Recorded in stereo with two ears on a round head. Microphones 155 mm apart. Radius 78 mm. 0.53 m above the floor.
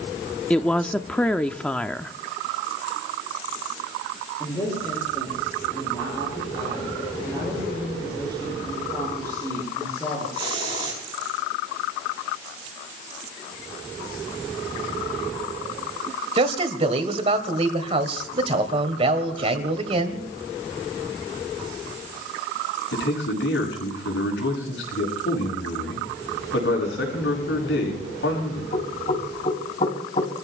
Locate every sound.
0.5 s a woman speaking: 5° left (ahead or behind), 0.6 m
4.4 s a woman speaking: 15° left (ahead or behind), 9 m
10.3 s a hiss: 25° right (ahead or behind), 6.5 m
16.4 s a man speaking: 35° right (ahead or behind), 2 m
22.9 s a man speaking: 80° left, 7 m
28.7 s knocking: 40° left (ahead or behind), 4 m